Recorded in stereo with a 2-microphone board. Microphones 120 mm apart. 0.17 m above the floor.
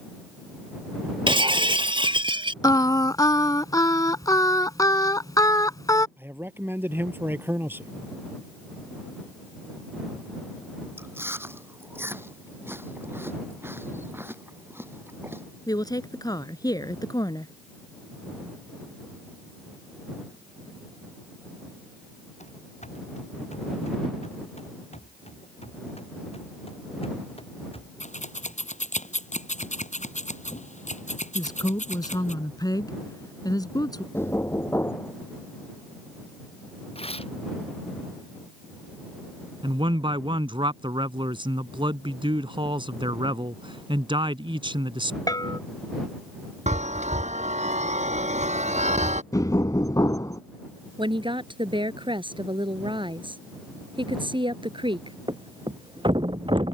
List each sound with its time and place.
1.3 s breaking glass: 45° right (ahead or behind)
2.6 s singing: 30° left (ahead or behind)
6.2 s a man speaking: 20° right (ahead or behind)
11.0 s chewing: 20° right (ahead or behind)
15.7 s a woman speaking: 30° left (ahead or behind)
22.4 s running footsteps: 70° left (ahead or behind); by 27.9 s 50° left (ahead or behind)
28.0 s scissors: 75° left (ahead or behind)
31.4 s a woman speaking: 30° left (ahead or behind)
34.1 s knocking: 20° left (ahead or behind)
37.0 s tearing paper: 50° left (ahead or behind)
39.6 s a man speaking: 45° right (ahead or behind)
45.3 s a bell: 30° left (ahead or behind)
46.7 s a chime: 70° right (ahead or behind)
49.3 s knocking: 30° left (ahead or behind)
51.0 s a woman speaking: 40° right (ahead or behind)
55.3 s a thud: 40° right (ahead or behind)